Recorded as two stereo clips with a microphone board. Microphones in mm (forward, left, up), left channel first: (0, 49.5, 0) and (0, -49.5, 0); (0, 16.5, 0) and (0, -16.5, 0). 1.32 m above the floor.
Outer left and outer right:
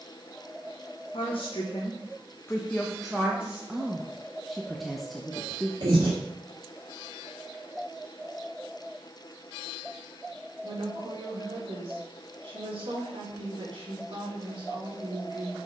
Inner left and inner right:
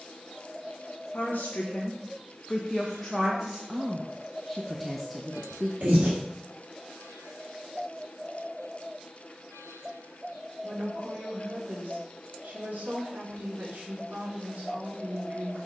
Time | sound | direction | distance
1.1 | a woman speaking | 75° left (ahead or behind) | 1.1 m
3.7 | a woman speaking | centre (ahead or behind) | 0.6 m
5.8 | breathing | 50° right (ahead or behind) | 3 m
10.6 | a woman speaking | 65° right (ahead or behind) | 2 m